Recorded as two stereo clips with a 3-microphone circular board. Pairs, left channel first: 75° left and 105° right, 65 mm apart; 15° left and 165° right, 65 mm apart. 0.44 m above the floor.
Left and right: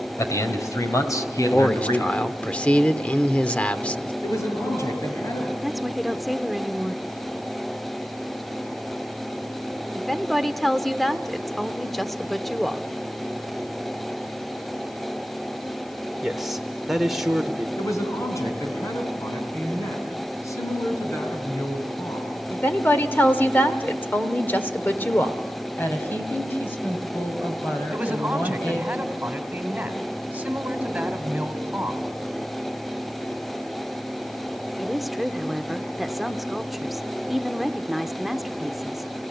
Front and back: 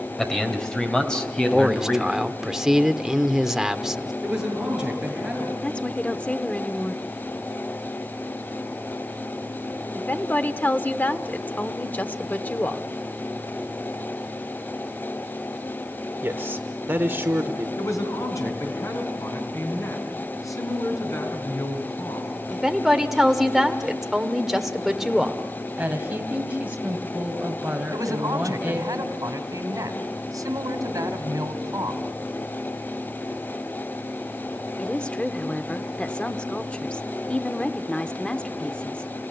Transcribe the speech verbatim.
At the end of three months, he had learned Corey's to read. trial proceeded in his absence. It was an object that had... That's why they don't say there anymore. If anybody tells you that, it's only just to put you off. Yes, that is sure to be. It was an object that had upon it a neck, similar to that of the old hawk. If anybody tells you that, it's only just to put you off. And a heaping teaspoonful of butter. It was an object that had upon it a neck, similar to that of milled hawk. It is true, however, that some sculptures even recognized masterpieces.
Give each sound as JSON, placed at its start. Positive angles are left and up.
{"t": 0.2, "sound": "a man speaking", "azimuth_deg": 100, "distance_m": 2.5}
{"t": 1.5, "sound": "a man speaking", "azimuth_deg": 120, "distance_m": 0.8}
{"t": 4.2, "sound": "a man speaking", "azimuth_deg": 115, "distance_m": 8.5}
{"t": 5.6, "sound": "a woman speaking", "azimuth_deg": -20, "distance_m": 0.7}
{"t": 9.9, "sound": "a woman speaking", "azimuth_deg": -10, "distance_m": 0.8}
{"t": 16.2, "sound": "a man speaking", "azimuth_deg": 175, "distance_m": 1.0}
{"t": 17.8, "sound": "a man speaking", "azimuth_deg": 45, "distance_m": 5.0}
{"t": 22.5, "sound": "a woman speaking", "azimuth_deg": 115, "distance_m": 1.5}
{"t": 25.8, "sound": "a woman speaking", "azimuth_deg": 130, "distance_m": 3.0}
{"t": 27.9, "sound": "a man speaking", "azimuth_deg": -170, "distance_m": 2.5}
{"t": 34.8, "sound": "a woman speaking", "azimuth_deg": -20, "distance_m": 0.7}